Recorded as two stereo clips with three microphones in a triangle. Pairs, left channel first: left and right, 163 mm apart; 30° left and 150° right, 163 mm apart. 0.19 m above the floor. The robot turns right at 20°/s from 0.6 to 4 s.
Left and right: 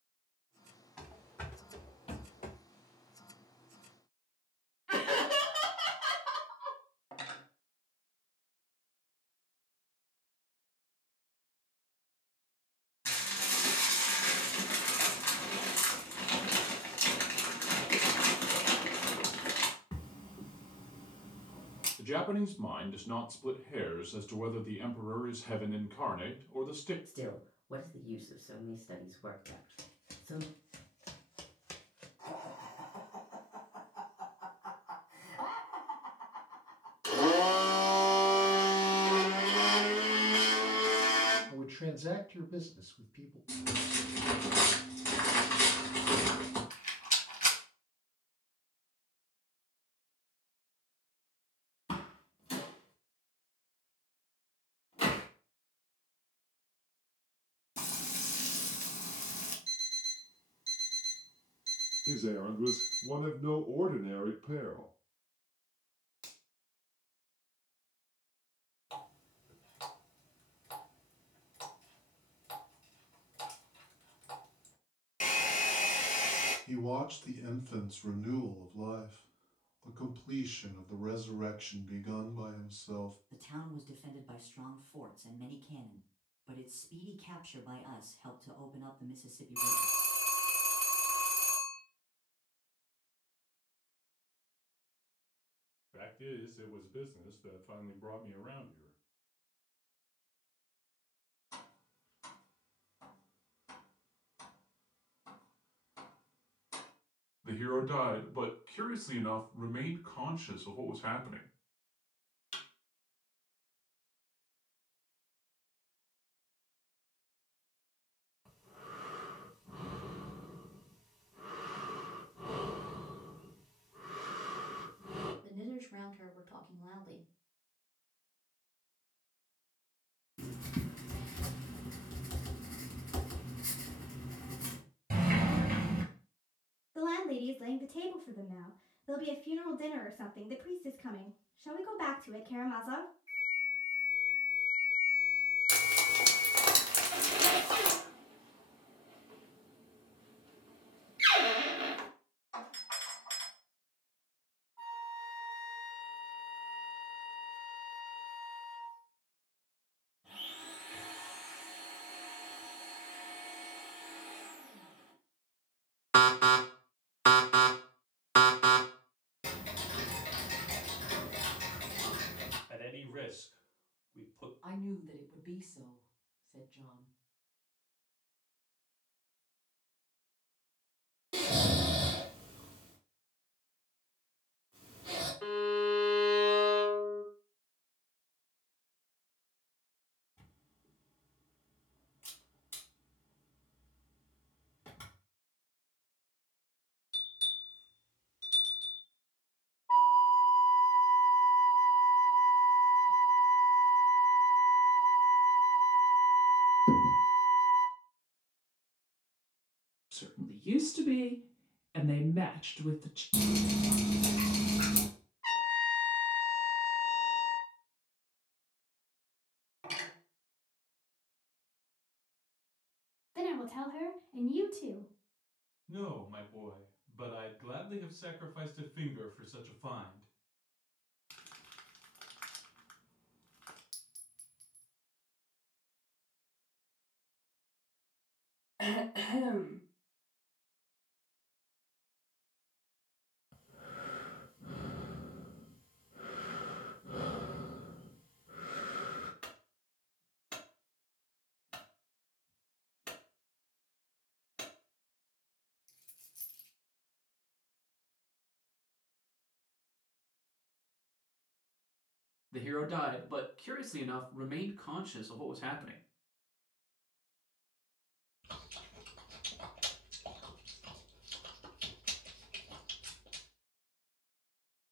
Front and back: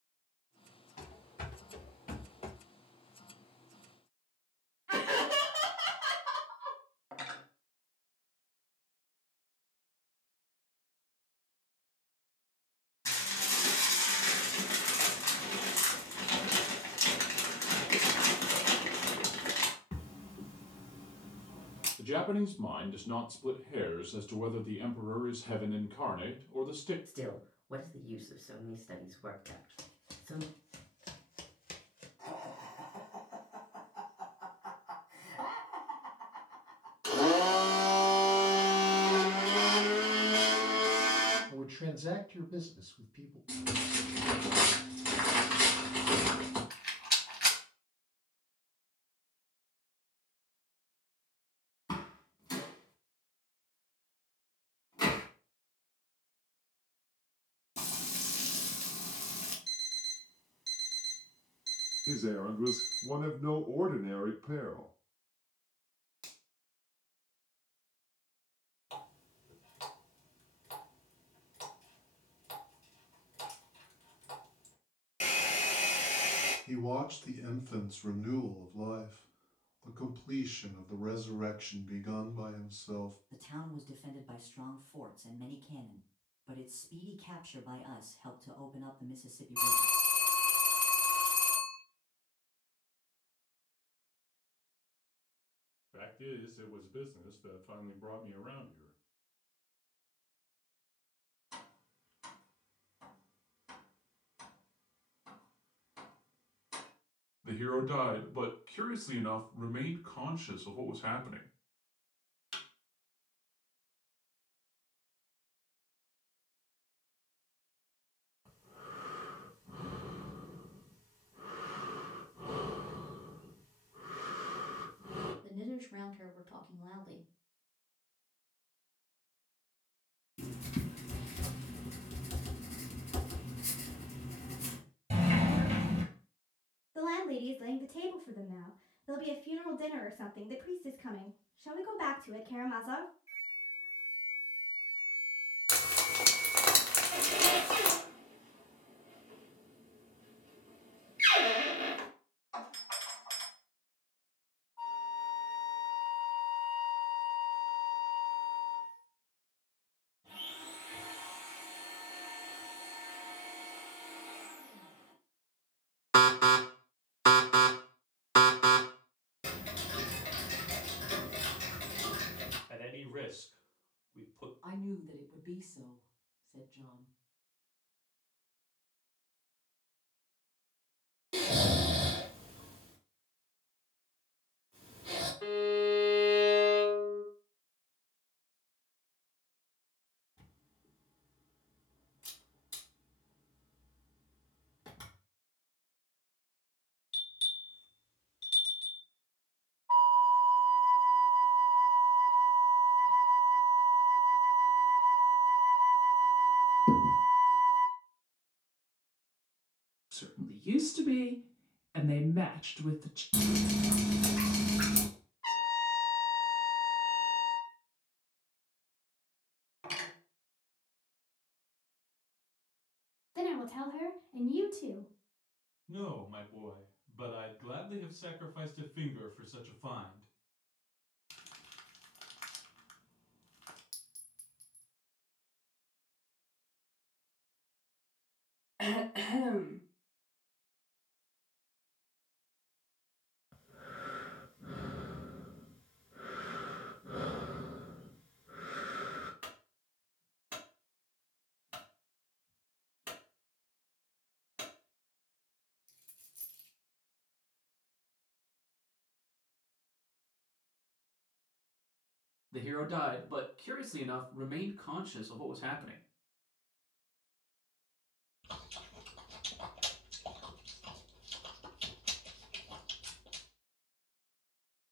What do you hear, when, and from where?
1.0 s running footsteps: straight ahead, 1.4 m; by 2.6 s 85° left, 0.5 m
4.9 s laughter: 170° left, 1.5 m
7.1 s cutlery clinking: 130° left, 0.7 m
13.1 s dishes clattering: 50° left, 0.8 m
19.9 s a camera shutter: 50° left, 0.9 m
22.0 s a man speaking: 30° left, 1.2 m
27.1 s a man speaking: 140° left, 1.7 m
29.4 s footsteps: 100° left, 1.1 m; by 32.1 s 5° left, 0.7 m
32.2 s laughter: 65° left, 1.7 m
37.0 s a blender: 55° left, 1.6 m
41.5 s a man speaking: 135° right, 1.8 m
43.5 s tearing paper: 140° left, 1.4 m
46.7 s a rattle: 120° left, 1.4 m
51.9 s a door slam: 75° left, 0.9 m
57.8 s frying: 65° left, 0.7 m
59.7 s an alarm clock: 115° left, 0.7 m
62.1 s a man speaking: 85° right, 1.3 m
66.2 s a finger snap: 120° right, 1.1 m
68.9 s a running tap: 55° left, 1.3 m
75.2 s a hair dryer: 65° left, 0.5 m
76.7 s a man speaking: 10° right, 1.6 m
83.3 s a man speaking: 105° right, 1.3 m
89.6 s a phone ringing: 75° left, 1.4 m
95.9 s a man speaking: 65° left, 1.9 m
101.5 s tapping: 125° left, 1.6 m
107.4 s a man speaking: 70° left, 1.9 m
112.5 s a thud: 120° left, 1.4 m
118.5 s breathing: straight behind, 1.2 m
125.4 s a woman speaking: 45° left, 1.6 m
130.4 s writing: 35° left, 1.3 m
135.1 s a sliding door: 105° right, 0.9 m
136.9 s a woman speaking: 50° left, 1.0 m
143.3 s a flute: 55° left, 1.8 m
145.7 s frying: 40° right, 1.0 m
147.1 s a squeak: 140° right, 0.8 m
152.5 s a doorbell: 70° left, 1.7 m
154.8 s a flute: 25° left, 1.5 m
160.2 s a blender: 170° right, 1.3 m
166.1 s an alarm: 40° left, 1.9 m
169.4 s ticking: 60° left, 0.5 m
172.7 s a man speaking: 55° left, 1.3 m
174.6 s a woman speaking: 160° right, 1.1 m
181.3 s snoring: 130° right, 0.9 m
185.4 s a violin: 25° left, 1.4 m
190.4 s a camera shutter: 40° left, 1.8 m
197.1 s a bell: 45° left, 1.7 m
199.9 s a flute: 155° left, 0.5 m
206.9 s a thud: 15° left, 0.8 m
210.1 s a woman speaking: 85° left, 1.8 m
213.3 s dripping: 130° left, 1.6 m
215.4 s a trumpet: 55° left, 1.1 m
219.8 s cutlery clinking: 120° right, 1.0 m
223.3 s a woman speaking: 15° left, 1.1 m
225.9 s a man speaking: 105° right, 1.7 m
231.3 s crumpling: 15° left, 0.6 m
233.9 s a clink: 5° left, 0.6 m
238.8 s throat clearing: 105° left, 1.0 m
243.5 s breathing: 110° left, 0.5 m
249.4 s a clunk: 160° left, 1.6 m
255.9 s a dropped coin: 155° left, 0.7 m
262.5 s a man speaking: 175° right, 1.4 m
268.4 s chewing: 105° right, 0.8 m